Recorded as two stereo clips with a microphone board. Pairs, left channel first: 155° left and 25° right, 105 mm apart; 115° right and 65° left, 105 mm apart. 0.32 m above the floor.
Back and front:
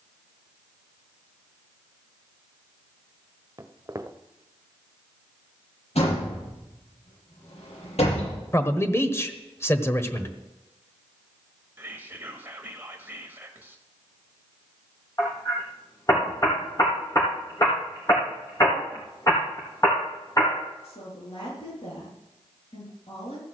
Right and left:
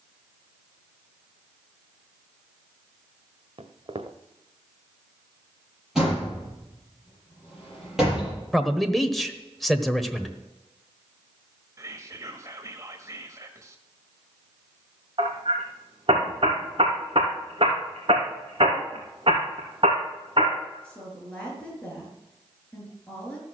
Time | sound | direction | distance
3.6 | footsteps | 40° left | 1.4 m
6.0 | a door slam | 150° left | 8 m
8.5 | a man speaking | 160° left | 1.2 m
11.8 | whispering | 35° left | 1.1 m
15.2 | hammering | 100° left | 3.5 m
20.8 | a woman speaking | 170° left | 6 m